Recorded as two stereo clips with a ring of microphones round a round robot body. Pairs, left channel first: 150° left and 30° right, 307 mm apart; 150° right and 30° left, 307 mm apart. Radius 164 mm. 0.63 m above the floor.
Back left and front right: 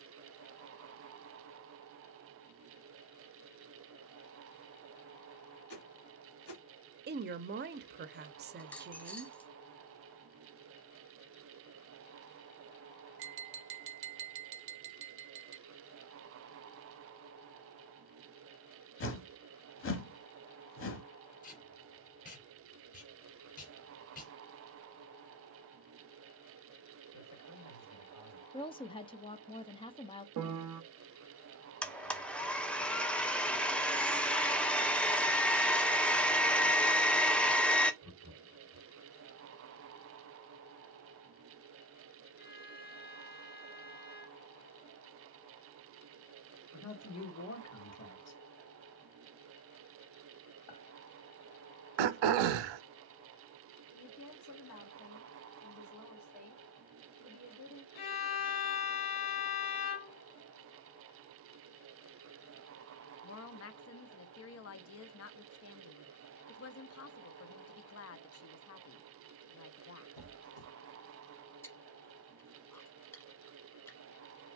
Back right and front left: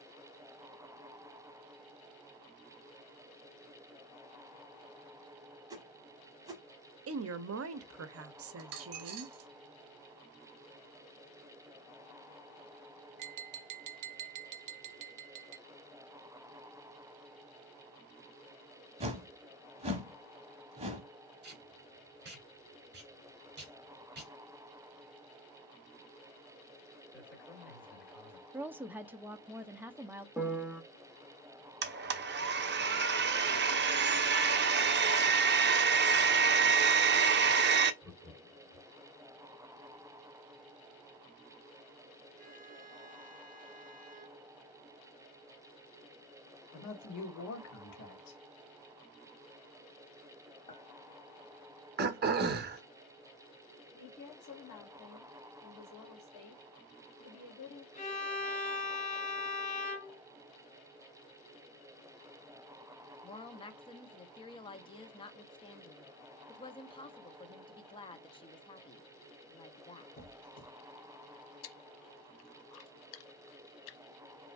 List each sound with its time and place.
5.7 s a whoosh: 105° left, 0.8 m
7.1 s a woman speaking: 15° left, 0.7 m
8.6 s a dropped coin: 65° left, 0.7 m
13.2 s tapping: 15° left, 0.6 m
19.0 s a whoosh: 100° left, 0.8 m
21.4 s tape being pulled: 85° left, 2.5 m
27.1 s a man speaking: 120° left, 2.5 m
28.5 s a woman speaking: 105° left, 0.6 m
30.4 s a piano: 55° right, 0.6 m
31.8 s a blender: 65° left, 0.7 m
38.0 s laughter: 125° left, 3 m
42.4 s a violin: 95° left, 1.0 m
46.7 s a man speaking: 175° right, 1.6 m
50.7 s a clink: 135° left, 3 m
52.0 s throat clearing: 30° right, 0.5 m
53.9 s a woman speaking: 165° left, 1.7 m
58.0 s a violin: 140° left, 1.0 m
63.2 s a woman speaking: 140° left, 0.7 m
70.2 s a squeak: 145° left, 2 m
71.6 s chewing: 130° right, 0.8 m